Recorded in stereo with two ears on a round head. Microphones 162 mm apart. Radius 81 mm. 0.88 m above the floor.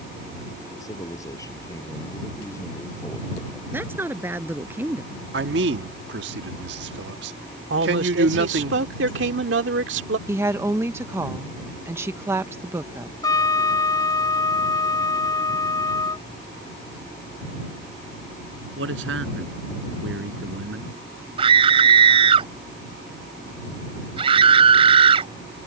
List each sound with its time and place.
0.8 s a man speaking: 20° left (ahead or behind); by 3.6 s 15° left (ahead or behind)
3.7 s a woman speaking: 15° right (ahead or behind)
5.3 s a man speaking: 70° right (ahead or behind)
7.7 s a man speaking: 80° right
10.3 s a woman speaking: 15° right (ahead or behind)
13.2 s a trumpet: 20° left (ahead or behind)
18.8 s a man speaking: 80° right
21.4 s a scream: 35° right (ahead or behind)